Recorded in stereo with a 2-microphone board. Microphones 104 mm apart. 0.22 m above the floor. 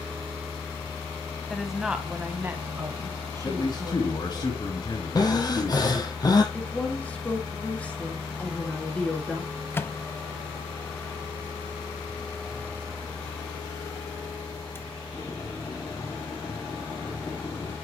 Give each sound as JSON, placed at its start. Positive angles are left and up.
{"t": 1.5, "sound": "a woman speaking", "side_deg": 5, "distance_m": 1.3}
{"t": 3.4, "sound": "a man speaking", "side_deg": 45, "distance_m": 3.0}
{"t": 5.2, "sound": "breathing", "side_deg": 40, "distance_m": 2.0}
{"t": 6.5, "sound": "a woman speaking", "side_deg": 10, "distance_m": 3.5}
{"t": 9.7, "sound": "a microwave", "side_deg": 20, "distance_m": 0.8}
{"t": 15.1, "sound": "boiling", "side_deg": 35, "distance_m": 2.5}